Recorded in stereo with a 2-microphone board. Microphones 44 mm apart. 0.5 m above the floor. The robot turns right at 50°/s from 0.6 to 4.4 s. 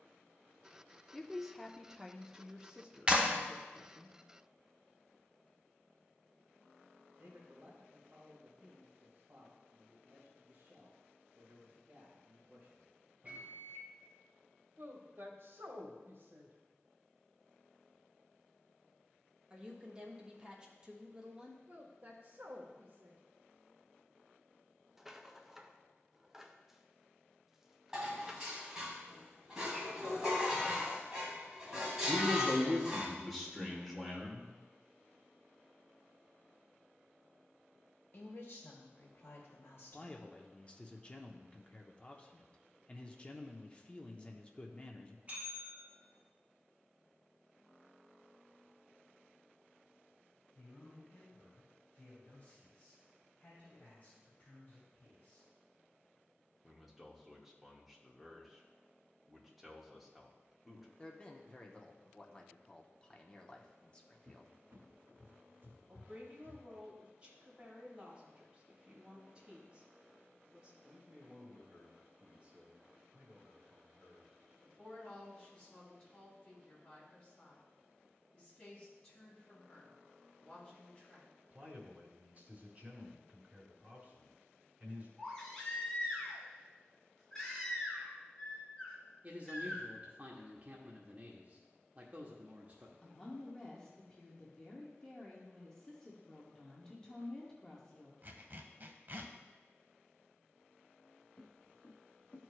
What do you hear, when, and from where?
1.1 s a woman speaking: centre (ahead or behind), 0.7 m; by 4.1 s 15° right (ahead or behind), 0.7 m
3.1 s a clap: 25° right (ahead or behind), 0.7 m; by 3.4 s 35° right (ahead or behind), 0.7 m
7.2 s a man speaking: 40° right (ahead or behind), 2 m
13.2 s a microwave: 25° right (ahead or behind), 2.5 m
14.8 s a woman speaking: 70° right (ahead or behind), 2.0 m
19.5 s a woman speaking: 20° right (ahead or behind), 1.1 m
21.7 s a woman speaking: 55° right (ahead or behind), 1.1 m
25.0 s a rattle: 10° right (ahead or behind), 0.5 m
27.9 s dishes clattering: 15° right (ahead or behind), 2.5 m
32.1 s a man speaking: centre (ahead or behind), 1.7 m
38.1 s a woman speaking: 60° left (ahead or behind), 1.8 m
39.9 s a man speaking: 25° left (ahead or behind), 0.8 m
45.3 s a bell: 35° right (ahead or behind), 2.5 m
50.5 s a man speaking: 45° left (ahead or behind), 3 m
56.6 s a man speaking: 5° right (ahead or behind), 1.3 m
61.0 s a man speaking: 20° left (ahead or behind), 0.9 m
64.3 s a cupboard door: 60° right (ahead or behind), 2 m
65.9 s a woman speaking: 20° right (ahead or behind), 3 m
70.8 s a man speaking: 20° right (ahead or behind), 2.5 m
74.6 s a woman speaking: 25° left (ahead or behind), 3.5 m
81.5 s a man speaking: 35° right (ahead or behind), 1.6 m
85.2 s a baby crying: 15° left (ahead or behind), 2.0 m
89.2 s a man speaking: 40° right (ahead or behind), 0.9 m
93.0 s a woman speaking: 15° left (ahead or behind), 1.2 m
98.2 s a zipper: 45° right (ahead or behind), 0.7 m
101.4 s footsteps: 45° left (ahead or behind), 1.7 m; by 102.5 s 55° left (ahead or behind), 1.1 m